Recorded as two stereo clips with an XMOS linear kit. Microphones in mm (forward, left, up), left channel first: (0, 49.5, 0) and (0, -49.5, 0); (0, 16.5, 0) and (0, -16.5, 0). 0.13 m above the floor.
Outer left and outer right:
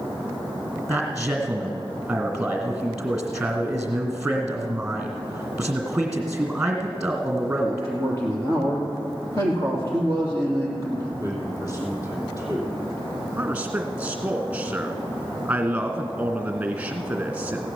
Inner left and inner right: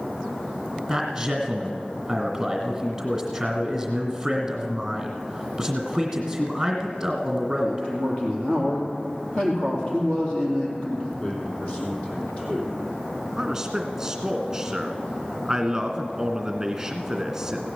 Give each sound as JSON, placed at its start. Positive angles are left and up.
{"t": 0.9, "sound": "a man speaking", "side_deg": -5, "distance_m": 1.7}
{"t": 7.7, "sound": "a man speaking", "side_deg": 35, "distance_m": 3.5}
{"t": 11.2, "sound": "a man speaking", "side_deg": 35, "distance_m": 4.0}
{"t": 13.4, "sound": "a man speaking", "side_deg": -15, "distance_m": 1.5}